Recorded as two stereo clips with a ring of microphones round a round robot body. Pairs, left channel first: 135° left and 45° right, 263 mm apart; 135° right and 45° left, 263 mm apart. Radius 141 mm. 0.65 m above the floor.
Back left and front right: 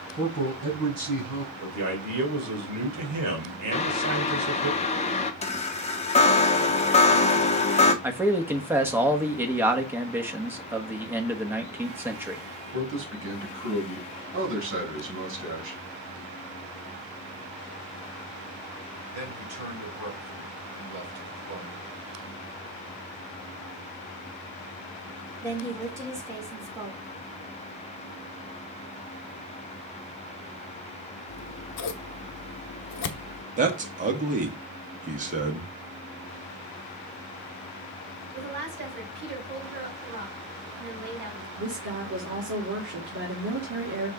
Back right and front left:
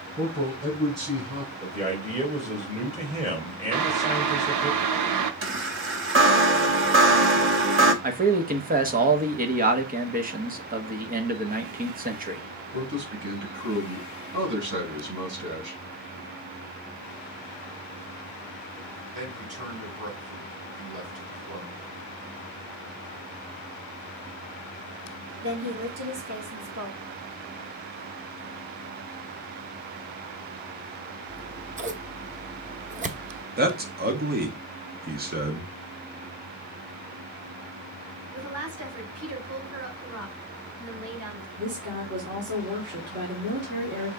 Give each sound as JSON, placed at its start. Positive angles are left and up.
{"t": 0.2, "sound": "a man speaking", "azimuth_deg": -15, "distance_m": 4.5}
{"t": 1.6, "sound": "a man speaking", "azimuth_deg": -20, "distance_m": 3.0}
{"t": 3.7, "sound": "boiling", "azimuth_deg": 65, "distance_m": 0.8}
{"t": 5.4, "sound": "a chime", "azimuth_deg": 75, "distance_m": 1.2}
{"t": 8.0, "sound": "a man speaking", "azimuth_deg": 30, "distance_m": 1.2}
{"t": 12.7, "sound": "a man speaking", "azimuth_deg": -5, "distance_m": 3.5}
{"t": 19.1, "sound": "a man speaking", "azimuth_deg": -15, "distance_m": 5.0}
{"t": 25.4, "sound": "a woman speaking", "azimuth_deg": 35, "distance_m": 2.5}
{"t": 31.3, "sound": "scissors", "azimuth_deg": 110, "distance_m": 0.8}
{"t": 33.6, "sound": "a man speaking", "azimuth_deg": 5, "distance_m": 1.4}
{"t": 38.3, "sound": "a woman speaking", "azimuth_deg": 5, "distance_m": 4.0}
{"t": 41.6, "sound": "a woman speaking", "azimuth_deg": 0, "distance_m": 2.5}